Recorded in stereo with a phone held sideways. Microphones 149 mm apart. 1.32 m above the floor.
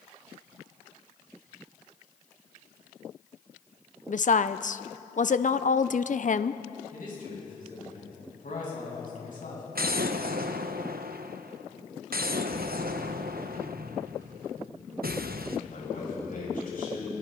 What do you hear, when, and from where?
4.1 s a woman speaking: 55° left (ahead or behind), 0.7 m
6.9 s a man speaking: 65° left (ahead or behind), 8.5 m
9.8 s an explosion: 85° right, 0.9 m
15.7 s a man speaking: 65° left (ahead or behind), 9 m